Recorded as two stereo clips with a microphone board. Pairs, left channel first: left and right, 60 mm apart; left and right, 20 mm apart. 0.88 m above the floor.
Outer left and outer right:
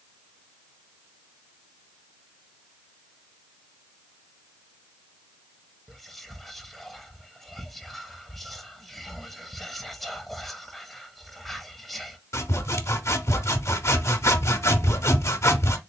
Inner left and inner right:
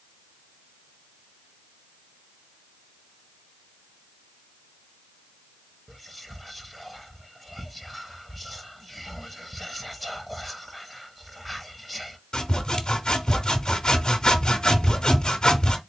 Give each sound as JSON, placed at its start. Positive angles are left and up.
{"t": 5.9, "sound": "whispering", "side_deg": 0, "distance_m": 0.6}
{"t": 12.3, "sound": "sawing", "side_deg": 55, "distance_m": 0.8}